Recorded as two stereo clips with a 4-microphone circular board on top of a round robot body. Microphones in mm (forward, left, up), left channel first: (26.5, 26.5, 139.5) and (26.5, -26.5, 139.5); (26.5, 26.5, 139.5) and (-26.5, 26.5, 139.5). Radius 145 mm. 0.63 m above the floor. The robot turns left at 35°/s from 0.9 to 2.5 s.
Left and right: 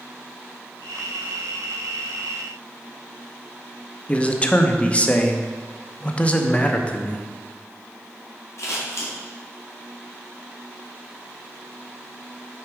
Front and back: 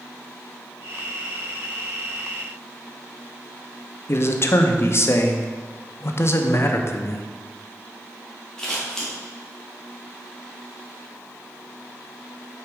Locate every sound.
4.1 s a man speaking: 30° left, 1.0 m
8.6 s scissors: 75° left, 2.5 m